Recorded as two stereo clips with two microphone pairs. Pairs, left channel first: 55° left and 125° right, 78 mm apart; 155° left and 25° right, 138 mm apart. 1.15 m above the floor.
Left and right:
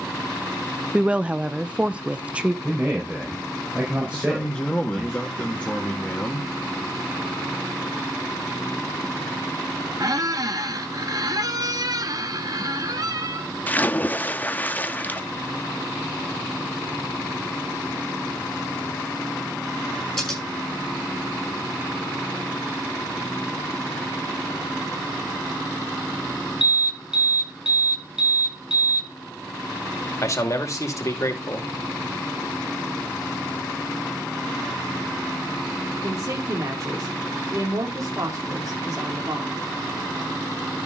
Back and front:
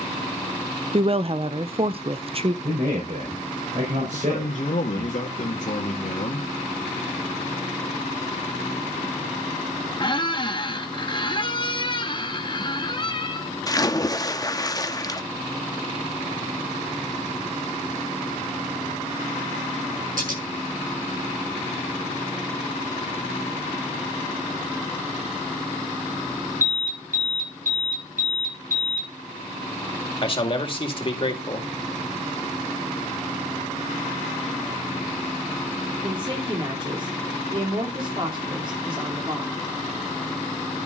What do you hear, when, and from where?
0.9 s a woman speaking: 50° right, 0.7 m
2.6 s a man speaking: 45° right, 4.5 m
4.1 s a man speaking: 125° left, 1.9 m
10.0 s a squeak: 150° right, 0.8 m
13.7 s a splash: 110° left, 0.7 m
20.2 s scissors: 25° right, 7 m
26.6 s an alarm: 40° right, 7.5 m
30.2 s a man speaking: 105° left, 2.5 m
36.0 s a woman speaking: 80° right, 2.5 m